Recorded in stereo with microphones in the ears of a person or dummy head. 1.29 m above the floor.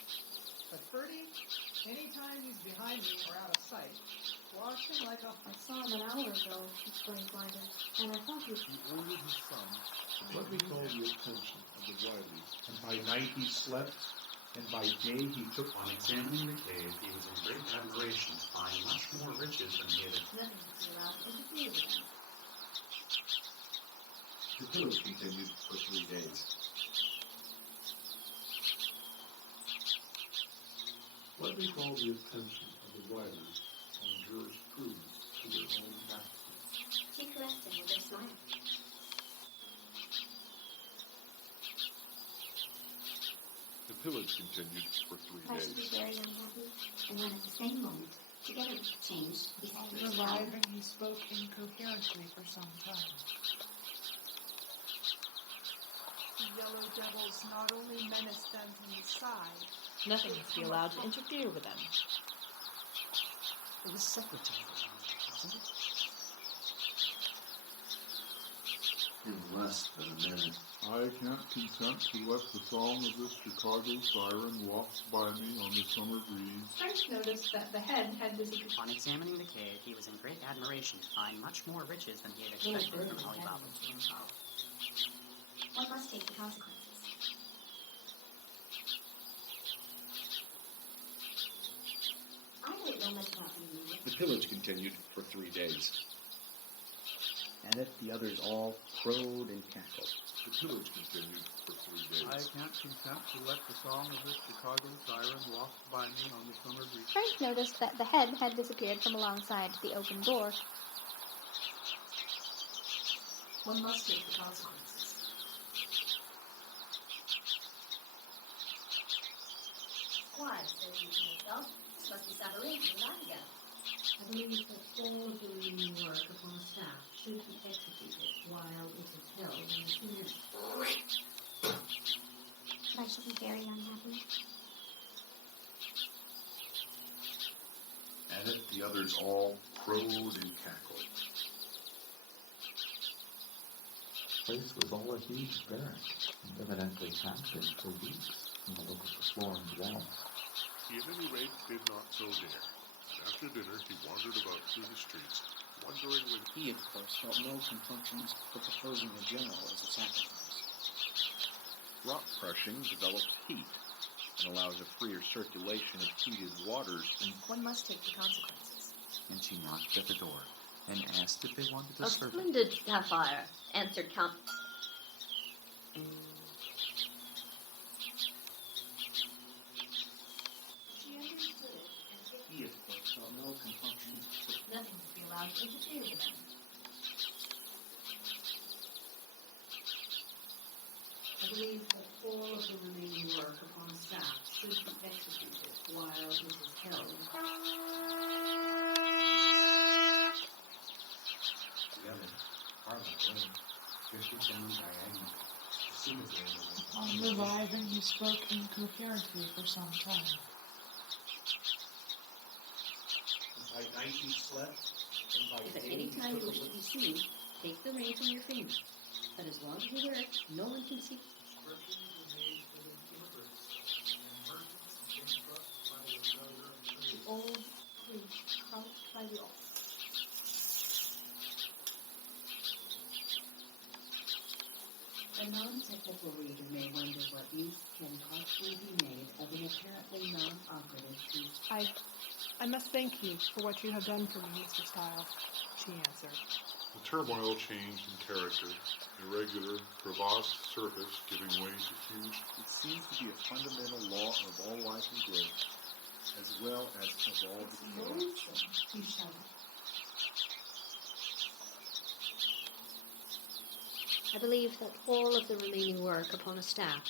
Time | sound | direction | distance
0.7 | a woman speaking | 70° left (ahead or behind) | 0.9 m
5.5 | a woman speaking | 10° right (ahead or behind) | 1.4 m
8.7 | a man speaking | 60° left (ahead or behind) | 0.6 m
10.3 | a man speaking | 60° right (ahead or behind) | 0.9 m
12.7 | a man speaking | centre (ahead or behind) | 1.3 m
15.7 | a man speaking | 70° right (ahead or behind) | 3 m
20.3 | a woman speaking | 60° right (ahead or behind) | 1.5 m
24.6 | a man speaking | 70° left (ahead or behind) | 3 m
31.4 | a man speaking | 55° left (ahead or behind) | 4.5 m
37.1 | a woman speaking | 55° left (ahead or behind) | 3.5 m
43.9 | a man speaking | 5° left (ahead or behind) | 0.8 m
45.5 | a woman speaking | 65° left (ahead or behind) | 1.8 m
47.1 | a woman speaking | 50° left (ahead or behind) | 4 m
49.6 | a woman speaking | 45° left (ahead or behind) | 1.3 m
56.4 | a woman speaking | 65° right (ahead or behind) | 0.9 m
60.0 | a woman speaking | 40° left (ahead or behind) | 0.8 m
63.8 | a man speaking | 85° right | 0.6 m
69.2 | a man speaking | 70° right (ahead or behind) | 1.9 m
70.8 | a man speaking | 55° left (ahead or behind) | 0.7 m
76.8 | a woman speaking | 50° left (ahead or behind) | 4.5 m
78.8 | a man speaking | 70° left (ahead or behind) | 0.7 m
82.6 | a woman speaking | 50° left (ahead or behind) | 5 m
85.8 | a woman speaking | 50° left (ahead or behind) | 5 m
92.6 | a woman speaking | 45° left (ahead or behind) | 3 m
94.0 | a man speaking | 45° right (ahead or behind) | 1.0 m
97.6 | a man speaking | 15° right (ahead or behind) | 0.6 m
100.5 | a man speaking | 75° right (ahead or behind) | 1.0 m
102.2 | a man speaking | 50° left (ahead or behind) | 0.6 m
107.2 | a woman speaking | 20° left (ahead or behind) | 0.5 m
113.7 | a woman speaking | 80° left | 3 m
120.4 | a woman speaking | 30° left (ahead or behind) | 4 m
124.2 | a woman speaking | 70° right (ahead or behind) | 2.0 m
130.5 | throat clearing | 45° left (ahead or behind) | 5.5 m
132.9 | a woman speaking | 75° left (ahead or behind) | 1.1 m
138.3 | a man speaking | 65° left (ahead or behind) | 2 m
144.5 | a man speaking | 25° left (ahead or behind) | 1.4 m
150.9 | a man speaking | 55° left (ahead or behind) | 0.8 m
156.6 | a man speaking | 30° right (ahead or behind) | 0.8 m
162.0 | a man speaking | 10° left (ahead or behind) | 0.6 m
167.5 | a woman speaking | 65° left (ahead or behind) | 0.9 m
169.3 | a man speaking | 80° right | 0.6 m
172.0 | a woman speaking | centre (ahead or behind) | 1.1 m
174.5 | a bell | 70° right (ahead or behind) | 2.5 m
175.9 | a piano | 40° left (ahead or behind) | 0.6 m
180.9 | a woman speaking | 70° left (ahead or behind) | 5.5 m
182.5 | a man speaking | 45° left (ahead or behind) | 2 m
184.7 | a woman speaking | 40° left (ahead or behind) | 3 m
191.4 | a woman speaking | 55° right (ahead or behind) | 2.5 m
197.3 | a trumpet | 45° left (ahead or behind) | 4.5 m
202.0 | a man speaking | 55° left (ahead or behind) | 3 m
206.8 | a woman speaking | 25° right (ahead or behind) | 1.5 m
213.6 | a man speaking | 35° left (ahead or behind) | 4 m
215.7 | a woman speaking | 40° right (ahead or behind) | 1.2 m
221.3 | a man speaking | 45° left (ahead or behind) | 6 m
227.1 | a woman speaking | 40° left (ahead or behind) | 2.5 m
229.6 | tape being pulled | 60° right (ahead or behind) | 1.0 m
235.4 | a woman speaking | 45° left (ahead or behind) | 4.5 m
241.7 | a woman speaking | 40° left (ahead or behind) | 0.6 m
246.9 | a man speaking | centre (ahead or behind) | 1.0 m
252.6 | a man speaking | 15° right (ahead or behind) | 0.7 m
257.6 | a woman speaking | 45° left (ahead or behind) | 5 m
264.3 | a woman speaking | 45° left (ahead or behind) | 0.8 m